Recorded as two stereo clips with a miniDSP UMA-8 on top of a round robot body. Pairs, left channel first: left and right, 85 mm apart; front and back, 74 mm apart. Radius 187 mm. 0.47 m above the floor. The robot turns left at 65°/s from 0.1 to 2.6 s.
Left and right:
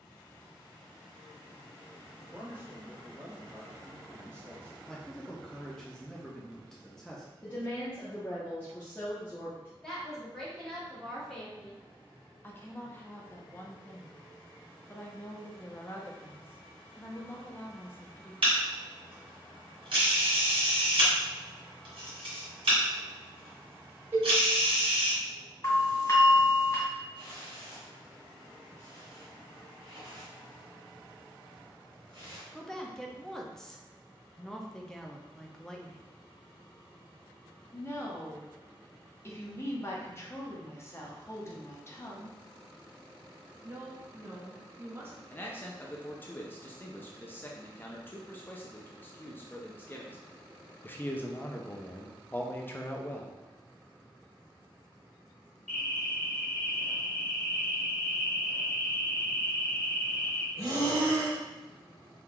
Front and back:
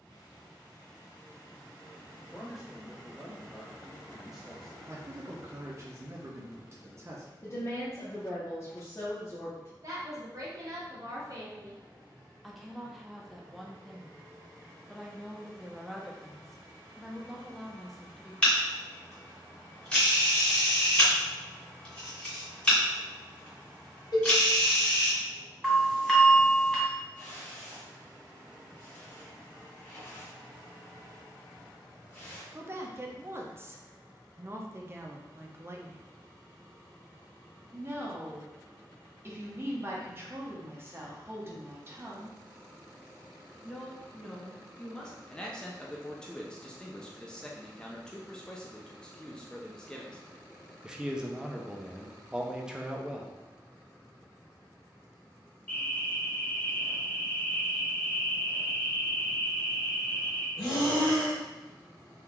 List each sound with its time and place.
2.3 s a man speaking: 80° right, 1.4 m; by 4.8 s 100° right, 1.4 m
4.9 s a man speaking: 170° left, 0.8 m
7.4 s a woman speaking: 35° left, 1.0 m
9.8 s a woman speaking: 175° left, 1.9 m
12.4 s a woman speaking: 90° left, 0.9 m
18.4 s a camera shutter: 75° right, 1.9 m
24.1 s a cowbell: 30° right, 1.4 m
25.6 s a doorbell: 85° left, 1.9 m
27.2 s a whoosh: 60° right, 2.0 m
32.5 s a woman speaking: 170° left, 0.7 m
37.7 s a woman speaking: 135° left, 1.0 m
43.6 s a woman speaking: 70° right, 1.1 m
45.3 s a man speaking: 65° left, 0.7 m
50.8 s a man speaking: 115° left, 0.7 m
55.7 s an alarm: 35° left, 1.4 m
60.6 s breathing: 45° right, 1.6 m